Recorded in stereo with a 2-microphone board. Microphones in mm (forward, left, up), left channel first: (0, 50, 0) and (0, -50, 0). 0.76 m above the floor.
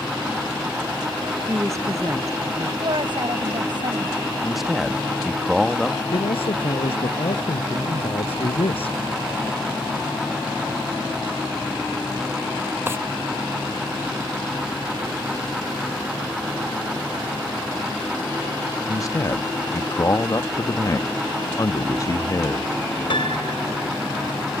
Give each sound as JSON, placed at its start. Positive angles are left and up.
{"t": 1.5, "sound": "a woman speaking", "side_deg": -35}
{"t": 2.8, "sound": "a woman speaking", "side_deg": -60}
{"t": 4.4, "sound": "a man speaking", "side_deg": -5}
{"t": 6.1, "sound": "a man speaking", "side_deg": 85}
{"t": 12.9, "sound": "a drawer", "side_deg": -25}
{"t": 18.9, "sound": "a man speaking", "side_deg": 35}
{"t": 23.1, "sound": "a piano", "side_deg": 70}